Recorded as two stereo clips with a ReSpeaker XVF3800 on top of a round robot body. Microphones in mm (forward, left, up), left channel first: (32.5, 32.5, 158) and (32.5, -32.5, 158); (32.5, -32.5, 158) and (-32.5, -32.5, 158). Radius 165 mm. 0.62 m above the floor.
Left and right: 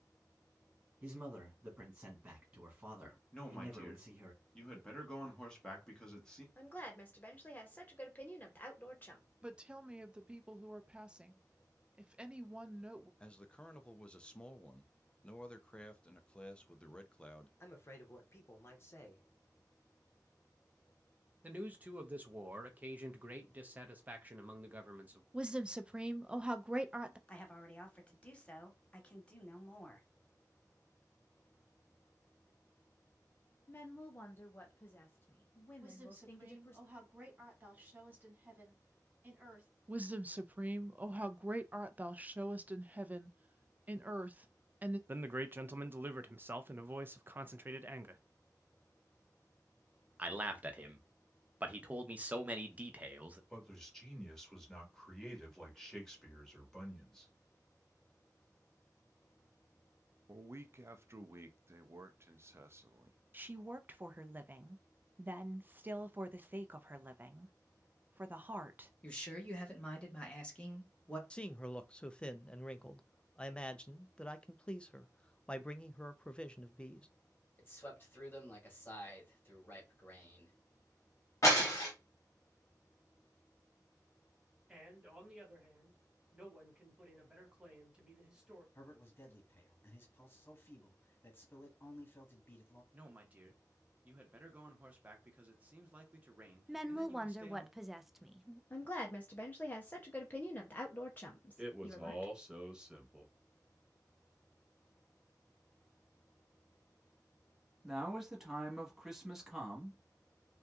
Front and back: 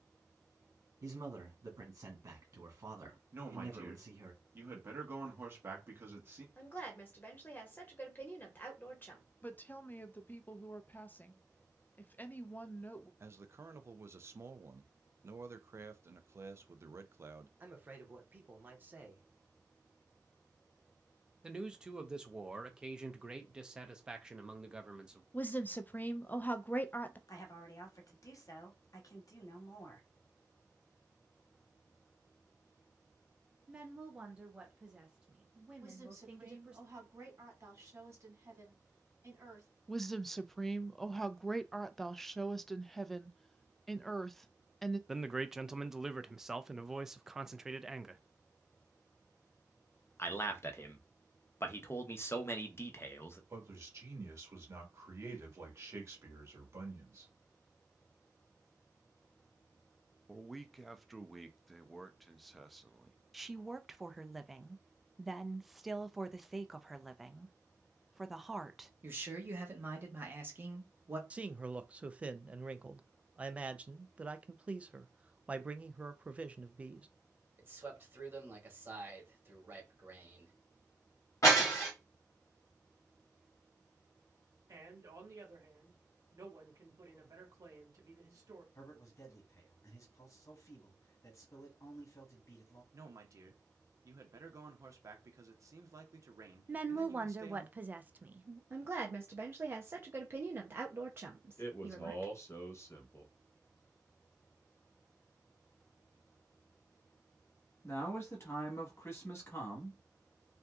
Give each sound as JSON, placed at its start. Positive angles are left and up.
{"t": 1.0, "sound": "a man speaking", "azimuth_deg": -160, "distance_m": 1.9}
{"t": 3.3, "sound": "a man speaking", "azimuth_deg": 160, "distance_m": 1.4}
{"t": 6.5, "sound": "a woman speaking", "azimuth_deg": 40, "distance_m": 1.4}
{"t": 9.4, "sound": "a woman speaking", "azimuth_deg": -30, "distance_m": 0.6}
{"t": 13.2, "sound": "a man speaking", "azimuth_deg": 155, "distance_m": 0.6}
{"t": 17.6, "sound": "a man speaking", "azimuth_deg": 125, "distance_m": 1.1}
{"t": 21.4, "sound": "a man speaking", "azimuth_deg": -115, "distance_m": 0.8}
{"t": 25.3, "sound": "a woman speaking", "azimuth_deg": -30, "distance_m": 0.6}
{"t": 27.3, "sound": "a woman speaking", "azimuth_deg": 20, "distance_m": 1.2}
{"t": 33.7, "sound": "a woman speaking", "azimuth_deg": 115, "distance_m": 0.8}
{"t": 35.8, "sound": "a woman speaking", "azimuth_deg": -150, "distance_m": 1.8}
{"t": 39.9, "sound": "a woman speaking", "azimuth_deg": -80, "distance_m": 0.5}
{"t": 45.1, "sound": "a man speaking", "azimuth_deg": -100, "distance_m": 0.5}
{"t": 50.2, "sound": "a man speaking", "azimuth_deg": -35, "distance_m": 0.8}
{"t": 53.5, "sound": "a man speaking", "azimuth_deg": 170, "distance_m": 1.7}
{"t": 60.3, "sound": "a man speaking", "azimuth_deg": -90, "distance_m": 0.7}
{"t": 63.3, "sound": "a woman speaking", "azimuth_deg": -95, "distance_m": 0.6}
{"t": 69.0, "sound": "a man speaking", "azimuth_deg": 150, "distance_m": 1.4}
{"t": 71.3, "sound": "a man speaking", "azimuth_deg": 140, "distance_m": 0.6}
{"t": 77.6, "sound": "a man speaking", "azimuth_deg": 135, "distance_m": 1.7}
{"t": 81.4, "sound": "breaking glass", "azimuth_deg": 50, "distance_m": 0.8}
{"t": 84.7, "sound": "a man speaking", "azimuth_deg": -165, "distance_m": 1.8}
{"t": 88.8, "sound": "a man speaking", "azimuth_deg": 35, "distance_m": 1.4}
{"t": 92.9, "sound": "a man speaking", "azimuth_deg": -155, "distance_m": 1.1}
{"t": 96.7, "sound": "a woman speaking", "azimuth_deg": -175, "distance_m": 0.5}
{"t": 98.7, "sound": "a woman speaking", "azimuth_deg": 140, "distance_m": 0.7}
{"t": 101.6, "sound": "a man speaking", "azimuth_deg": -20, "distance_m": 1.2}
{"t": 107.8, "sound": "a man speaking", "azimuth_deg": -10, "distance_m": 1.5}